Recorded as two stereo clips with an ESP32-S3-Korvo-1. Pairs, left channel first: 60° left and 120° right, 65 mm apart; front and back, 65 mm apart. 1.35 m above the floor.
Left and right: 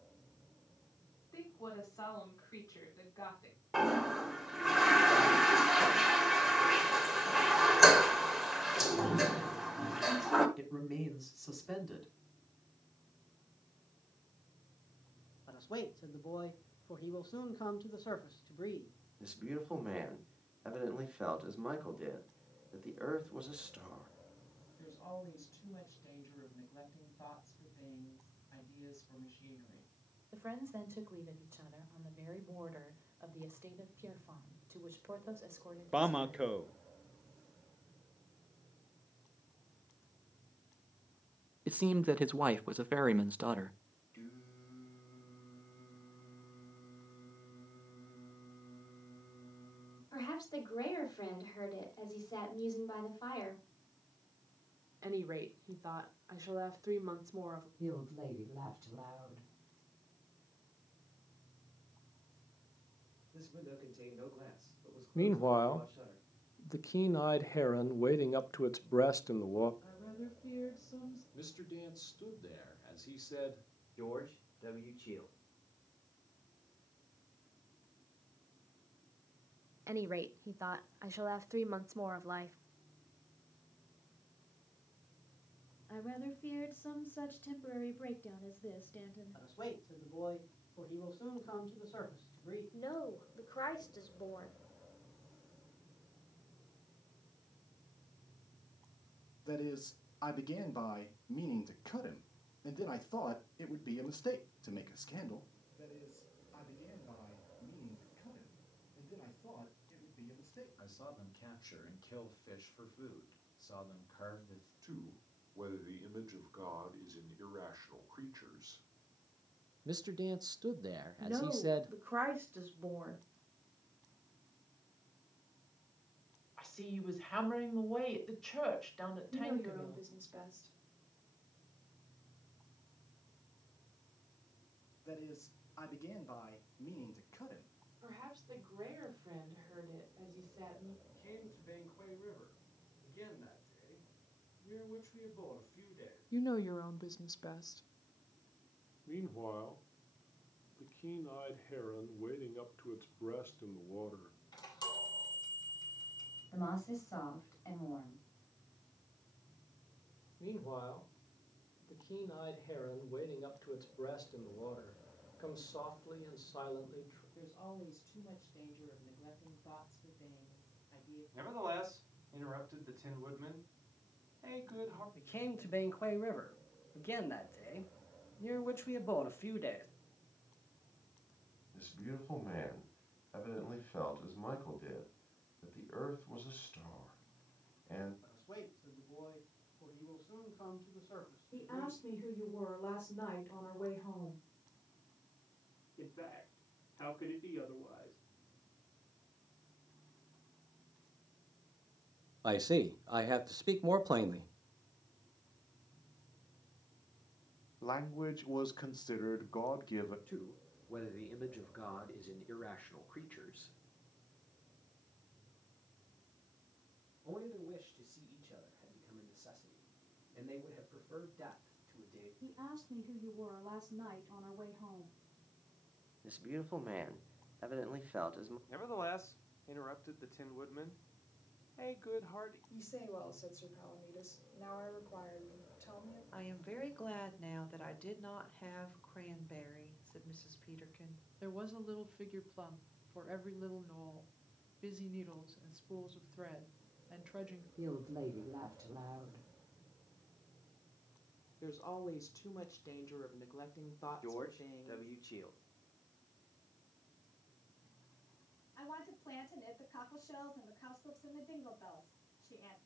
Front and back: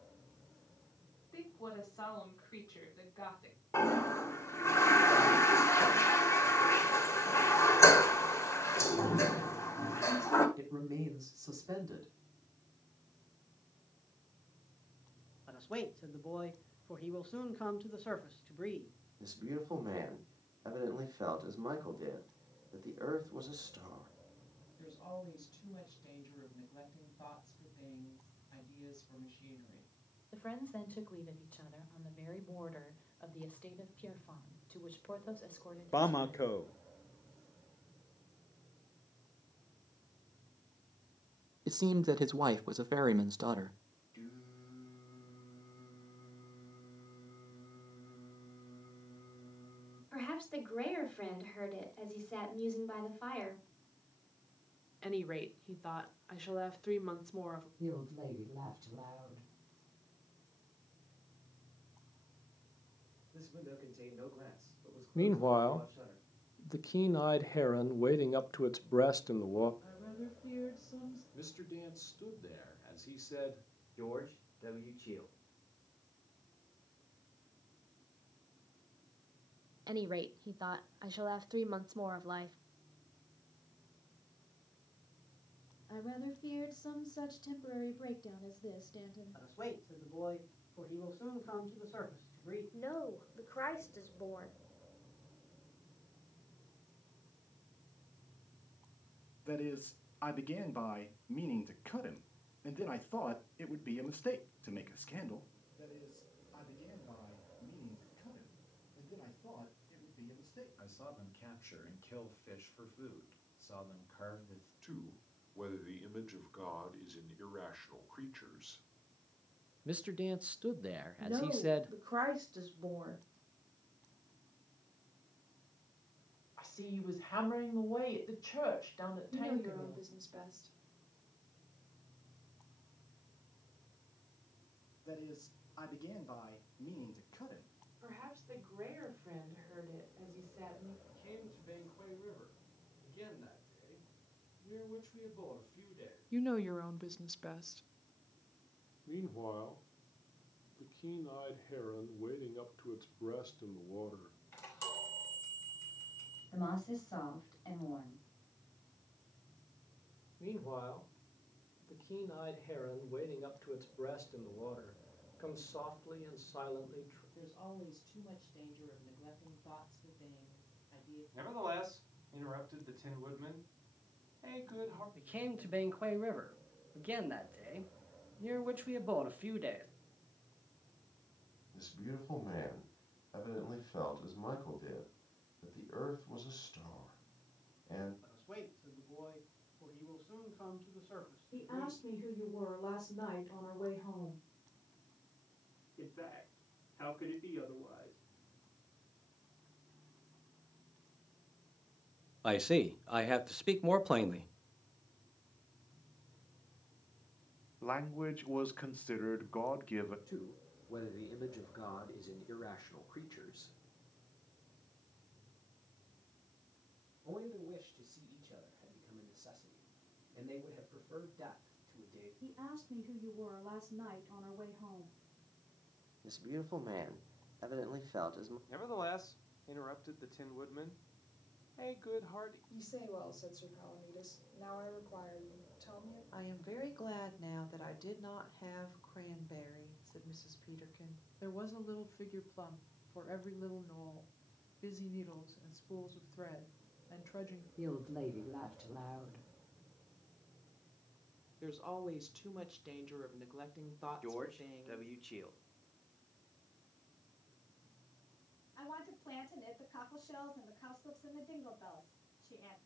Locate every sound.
1.3 s a woman speaking: 25° left, 4.5 m
3.7 s a toilet flushing: 35° right, 1.6 m
10.6 s a man speaking: 155° left, 3.5 m
15.5 s a man speaking: 80° left, 1.2 m
19.2 s a man speaking: 165° left, 2 m
24.8 s a woman speaking: 20° left, 8.5 m
30.3 s a woman speaking: 65° right, 2 m
35.9 s a man speaking: 40° right, 0.7 m
41.7 s a man speaking: 170° left, 0.6 m
44.1 s singing: 15° left, 3.5 m
50.1 s a woman speaking: 70° left, 3.5 m
55.0 s a woman speaking: 85° right, 1.6 m
57.8 s a woman speaking: 155° right, 4 m
63.3 s a man speaking: 135° right, 3.5 m
65.2 s a man speaking: 30° left, 0.6 m
69.8 s a woman speaking: 30° left, 3 m
71.3 s a man speaking: 40° left, 2.5 m
74.0 s a man speaking: 35° left, 1.7 m
79.9 s a woman speaking: 165° right, 0.7 m
85.9 s a woman speaking: straight ahead, 1.7 m
89.3 s a man speaking: 40° left, 4.5 m
92.7 s a woman speaking: 50° left, 1.5 m
99.5 s a man speaking: 65° left, 1.3 m
105.8 s a man speaking: 15° left, 7.5 m
110.8 s a man speaking: 50° left, 2.5 m
114.8 s a man speaking: 90° right, 2 m
119.8 s a man speaking: 105° right, 0.6 m
121.2 s a woman speaking: 175° right, 1.9 m
126.6 s a woman speaking: 25° right, 2.5 m
129.3 s a woman speaking: 175° right, 5.5 m
135.0 s a man speaking: 20° left, 1.9 m
138.0 s a woman speaking: 125° right, 4 m
141.0 s a man speaking: 15° left, 6.5 m
146.3 s a woman speaking: 85° left, 0.7 m
149.1 s a man speaking: 5° left, 1.2 m
154.5 s a chime: 50° left, 4.5 m
156.5 s a woman speaking: 20° left, 7 m
160.4 s a man speaking: 45° left, 1.9 m
167.3 s a woman speaking: 15° left, 8 m
171.3 s a man speaking: 155° right, 3.5 m
175.2 s a man speaking: 115° left, 1.4 m
181.7 s a man speaking: 5° right, 3.5 m
188.2 s a man speaking: 70° left, 3 m
191.5 s a woman speaking: 5° left, 4 m
196.0 s a man speaking: 50° left, 8.5 m
202.4 s a man speaking: 95° right, 0.7 m
207.8 s a man speaking: 70° left, 1.0 m
210.3 s a man speaking: 5° right, 1.2 m
217.2 s a man speaking: 165° right, 4.5 m
222.4 s a woman speaking: 140° right, 5 m
226.2 s a man speaking: 170° left, 1.0 m
228.7 s a man speaking: 20° left, 0.9 m
232.7 s a woman speaking: 15° left, 3 m
236.3 s a woman speaking: 10° right, 1.7 m
241.4 s a woman speaking: 40° right, 1.2 m
247.8 s a woman speaking: 95° right, 1.5 m
251.6 s a woman speaking: 100° left, 1.2 m
254.2 s a man speaking: 90° left, 1.3 m
258.8 s a woman speaking: 30° left, 7.5 m